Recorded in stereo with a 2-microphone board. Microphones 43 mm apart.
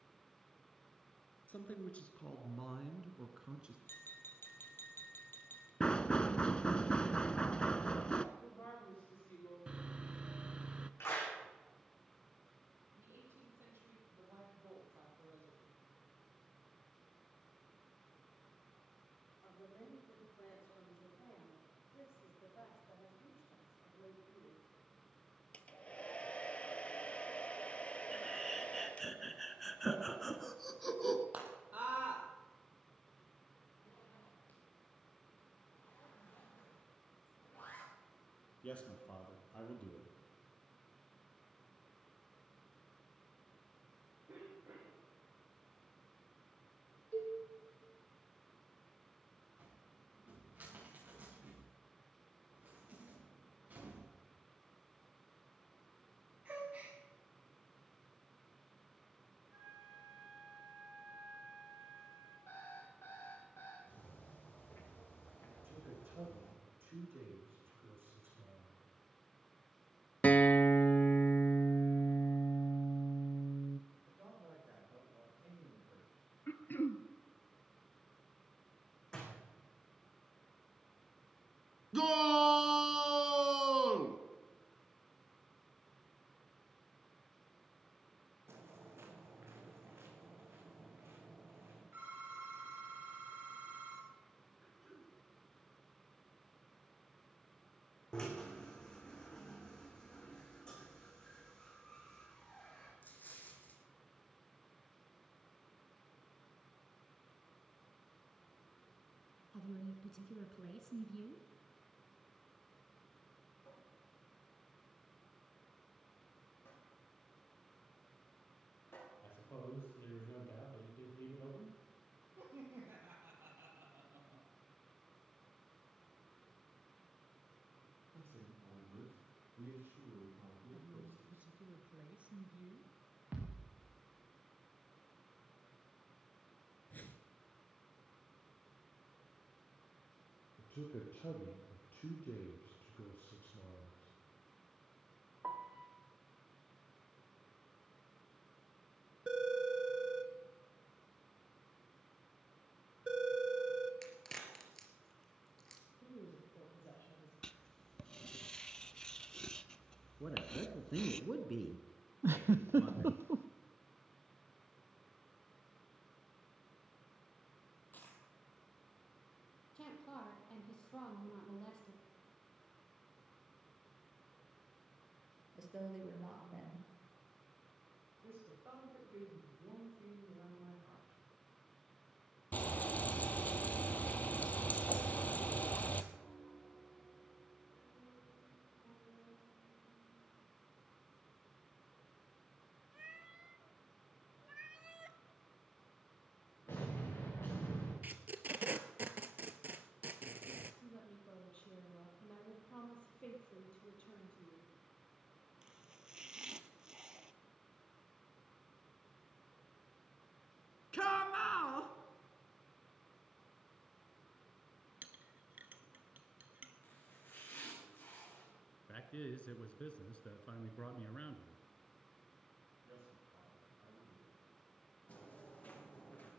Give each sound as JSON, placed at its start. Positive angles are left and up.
{"t": 1.5, "sound": "a man speaking", "side_deg": 45, "distance_m": 2.0}
{"t": 3.9, "sound": "tapping", "side_deg": 65, "distance_m": 3.5}
{"t": 5.8, "sound": "knocking", "side_deg": 25, "distance_m": 0.8}
{"t": 8.3, "sound": "a woman speaking", "side_deg": 65, "distance_m": 9.5}
{"t": 9.7, "sound": "sawing", "side_deg": -25, "distance_m": 0.6}
{"t": 11.0, "sound": "a clap", "side_deg": 80, "distance_m": 7.5}
{"t": 12.9, "sound": "a woman speaking", "side_deg": -75, "distance_m": 5.5}
{"t": 19.4, "sound": "a woman speaking", "side_deg": 80, "distance_m": 8.0}
{"t": 25.5, "sound": "a hair dryer", "side_deg": 30, "distance_m": 0.9}
{"t": 28.1, "sound": "laughter", "side_deg": 5, "distance_m": 1.1}
{"t": 31.3, "sound": "a scream", "side_deg": -40, "distance_m": 5.0}
{"t": 33.8, "sound": "a zipper", "side_deg": 45, "distance_m": 4.5}
{"t": 38.6, "sound": "a man speaking", "side_deg": 30, "distance_m": 3.0}
{"t": 44.3, "sound": "a cough", "side_deg": -80, "distance_m": 7.5}
{"t": 47.1, "sound": "a cowbell", "side_deg": 45, "distance_m": 5.5}
{"t": 49.6, "sound": "a cupboard door", "side_deg": -50, "distance_m": 9.5}
{"t": 56.5, "sound": "a gasp", "side_deg": -40, "distance_m": 9.0}
{"t": 59.5, "sound": "a flute", "side_deg": -75, "distance_m": 9.0}
{"t": 62.5, "sound": "an alarm clock", "side_deg": 85, "distance_m": 6.5}
{"t": 63.9, "sound": "footsteps", "side_deg": 50, "distance_m": 5.5}
{"t": 65.5, "sound": "a man speaking", "side_deg": -60, "distance_m": 9.5}
{"t": 70.2, "sound": "a guitar", "side_deg": 40, "distance_m": 0.7}
{"t": 74.1, "sound": "a man speaking", "side_deg": -45, "distance_m": 7.5}
{"t": 76.5, "sound": "throat clearing", "side_deg": 55, "distance_m": 0.8}
{"t": 79.1, "sound": "a door slam", "side_deg": 20, "distance_m": 5.5}
{"t": 81.9, "sound": "a shout", "side_deg": -10, "distance_m": 1.3}
{"t": 88.5, "sound": "footsteps", "side_deg": -85, "distance_m": 4.0}
{"t": 91.9, "sound": "a phone ringing", "side_deg": -70, "distance_m": 10.0}
{"t": 94.6, "sound": "throat clearing", "side_deg": 0, "distance_m": 5.0}
{"t": 98.1, "sound": "a drill", "side_deg": 20, "distance_m": 4.0}
{"t": 103.0, "sound": "an explosion", "side_deg": 45, "distance_m": 2.5}
{"t": 109.5, "sound": "a woman speaking", "side_deg": 10, "distance_m": 1.5}
{"t": 113.7, "sound": "a cupboard door", "side_deg": 65, "distance_m": 7.5}
{"t": 119.2, "sound": "a man speaking", "side_deg": 60, "distance_m": 4.0}
{"t": 122.4, "sound": "laughter", "side_deg": -65, "distance_m": 4.5}
{"t": 128.1, "sound": "a man speaking", "side_deg": -65, "distance_m": 5.0}
{"t": 130.7, "sound": "a woman speaking", "side_deg": -30, "distance_m": 1.5}
{"t": 133.3, "sound": "a thud", "side_deg": -45, "distance_m": 4.0}
{"t": 136.9, "sound": "a whoosh", "side_deg": 45, "distance_m": 1.2}
{"t": 140.6, "sound": "a man speaking", "side_deg": 50, "distance_m": 2.5}
{"t": 145.4, "sound": "a piano", "side_deg": -40, "distance_m": 2.5}
{"t": 149.3, "sound": "a phone ringing", "side_deg": -20, "distance_m": 1.2}
{"t": 154.0, "sound": "a crack", "side_deg": 10, "distance_m": 3.0}
{"t": 156.0, "sound": "a woman speaking", "side_deg": 65, "distance_m": 3.5}
{"t": 157.4, "sound": "writing", "side_deg": 20, "distance_m": 0.5}
{"t": 160.2, "sound": "a man speaking", "side_deg": 5, "distance_m": 1.0}
{"t": 162.2, "sound": "a giggle", "side_deg": -80, "distance_m": 0.8}
{"t": 167.9, "sound": "a dropped coin", "side_deg": 50, "distance_m": 2.5}
{"t": 169.8, "sound": "a woman speaking", "side_deg": 20, "distance_m": 4.0}
{"t": 175.6, "sound": "a woman speaking", "side_deg": -10, "distance_m": 3.0}
{"t": 178.2, "sound": "a woman speaking", "side_deg": -70, "distance_m": 8.5}
{"t": 182.5, "sound": "frying", "side_deg": 45, "distance_m": 1.1}
{"t": 186.1, "sound": "a piano", "side_deg": 25, "distance_m": 6.5}
{"t": 192.9, "sound": "a cat meowing", "side_deg": -20, "distance_m": 0.7}
{"t": 196.7, "sound": "an explosion", "side_deg": 80, "distance_m": 7.0}
{"t": 198.0, "sound": "tape being pulled", "side_deg": -50, "distance_m": 0.9}
{"t": 200.8, "sound": "a woman speaking", "side_deg": 30, "distance_m": 3.0}
{"t": 205.6, "sound": "chopping", "side_deg": -20, "distance_m": 0.8}
{"t": 210.9, "sound": "a shout", "side_deg": 20, "distance_m": 1.1}
{"t": 215.0, "sound": "a clink", "side_deg": -45, "distance_m": 0.9}
{"t": 216.8, "sound": "chopping", "side_deg": 60, "distance_m": 6.0}
{"t": 218.9, "sound": "a man speaking", "side_deg": 30, "distance_m": 1.2}
{"t": 222.8, "sound": "a man speaking", "side_deg": -80, "distance_m": 8.0}
{"t": 225.1, "sound": "footsteps", "side_deg": 35, "distance_m": 7.5}